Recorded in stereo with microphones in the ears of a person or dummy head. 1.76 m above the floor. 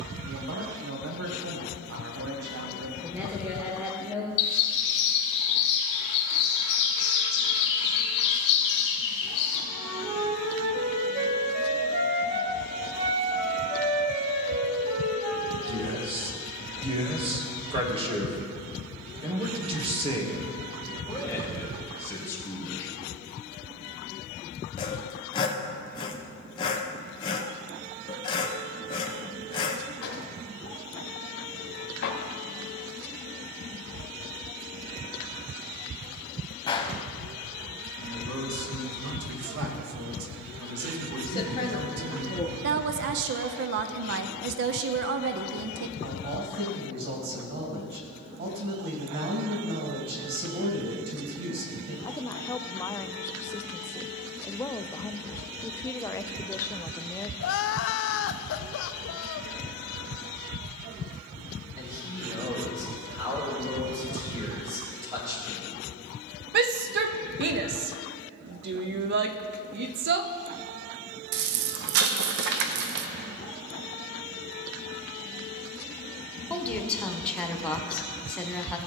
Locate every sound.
0.2 s a man speaking: 70° right (ahead or behind), 1.2 m
3.0 s a woman speaking: 10° right (ahead or behind), 1.5 m
4.4 s a bird: 35° left (ahead or behind), 3.5 m
9.7 s a flute: 55° right (ahead or behind), 2.5 m
15.6 s a man speaking: 35° right (ahead or behind), 2.0 m
21.1 s a man speaking: 15° left (ahead or behind), 2.5 m
24.8 s sawing: 30° left (ahead or behind), 1.4 m
30.0 s a drawer: 60° left (ahead or behind), 2 m
36.7 s a gunshot: 30° left (ahead or behind), 1.0 m
38.0 s a man speaking: 80° right, 2 m
41.2 s a woman speaking: 30° left (ahead or behind), 1.9 m
42.6 s a woman speaking: 60° right (ahead or behind), 0.6 m
46.0 s a man speaking: 45° right (ahead or behind), 2.5 m
52.0 s a woman speaking: 15° left (ahead or behind), 0.5 m
57.4 s crying: 70° left (ahead or behind), 0.5 m
61.8 s a man speaking: 20° right (ahead or behind), 4.5 m
66.5 s a shout: 55° right (ahead or behind), 0.7 m
71.3 s an explosion: 60° right (ahead or behind), 0.9 m
76.5 s a woman speaking: 5° left (ahead or behind), 1.1 m